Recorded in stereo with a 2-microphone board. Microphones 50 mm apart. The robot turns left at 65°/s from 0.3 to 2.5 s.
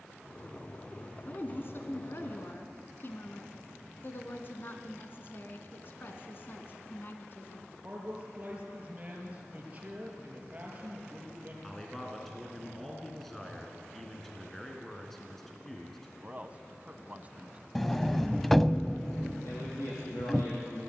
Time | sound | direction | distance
1.2 | a woman speaking | 140° left | 2 m
7.8 | a man speaking | 30° right (ahead or behind) | 4.5 m
11.6 | a man speaking | 5° left (ahead or behind) | 2.5 m
16.2 | a man speaking | 30° right (ahead or behind) | 1.4 m
17.8 | a sliding door | 5° left (ahead or behind) | 0.6 m
19.4 | a man speaking | 65° left (ahead or behind) | 9 m